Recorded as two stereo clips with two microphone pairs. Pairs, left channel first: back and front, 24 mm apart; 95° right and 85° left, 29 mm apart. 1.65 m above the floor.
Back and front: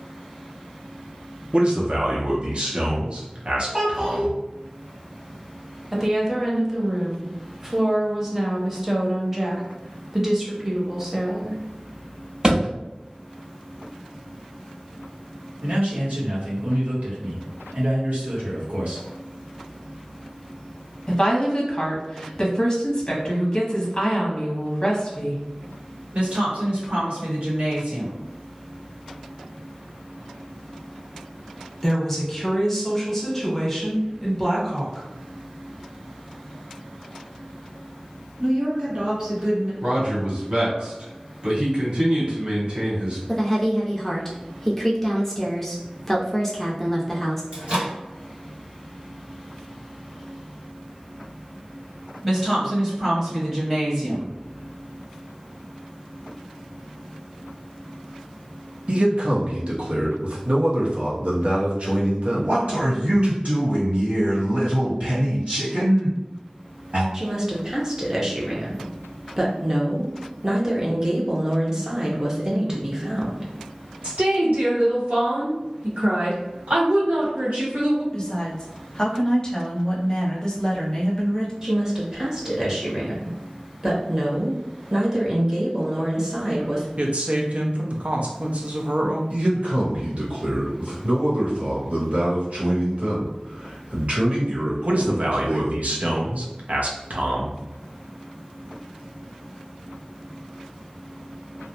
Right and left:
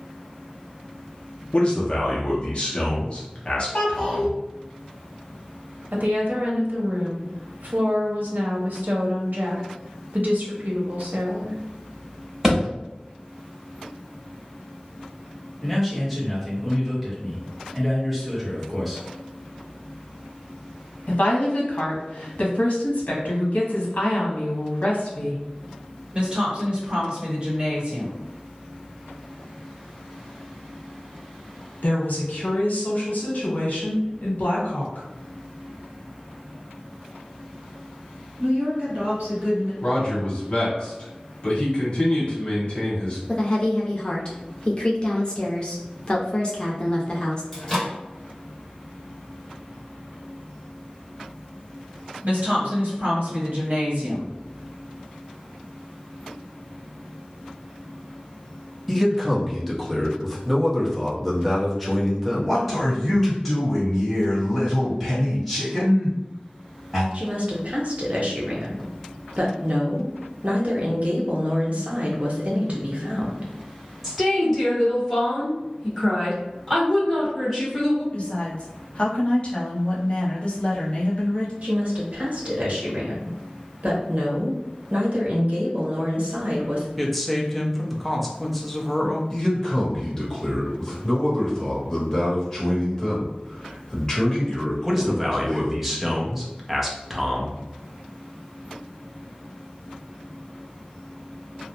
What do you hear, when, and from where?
1.5 s a man speaking: 45° right, 0.6 m
3.7 s a child speaking: 60° right, 1.1 m
5.9 s a woman speaking: 75° left, 0.7 m
12.4 s a thud: 15° left, 1.6 m
15.6 s a man speaking: 5° right, 1.2 m
21.1 s a woman speaking: 120° right, 0.7 m
26.1 s a woman speaking: 30° left, 1.2 m
31.8 s a woman speaking: 100° right, 0.9 m
38.4 s a woman speaking: 55° left, 1.3 m
39.8 s a man speaking: 45° right, 1.0 m
43.3 s a woman speaking: 110° right, 0.5 m
47.5 s a microwave: 15° right, 1.3 m
52.2 s a woman speaking: 70° left, 0.9 m
58.9 s a man speaking: 5° right, 0.7 m
62.3 s a man speaking: 5° right, 1.6 m
67.1 s a woman speaking: 60° left, 0.7 m
74.0 s a woman speaking: 5° right, 1.6 m
78.1 s a woman speaking: 130° right, 0.7 m
81.6 s a woman speaking: 60° left, 0.9 m
87.0 s a woman speaking: 10° right, 0.5 m
89.3 s a man speaking: 25° right, 1.1 m
94.8 s a man speaking: straight ahead, 0.6 m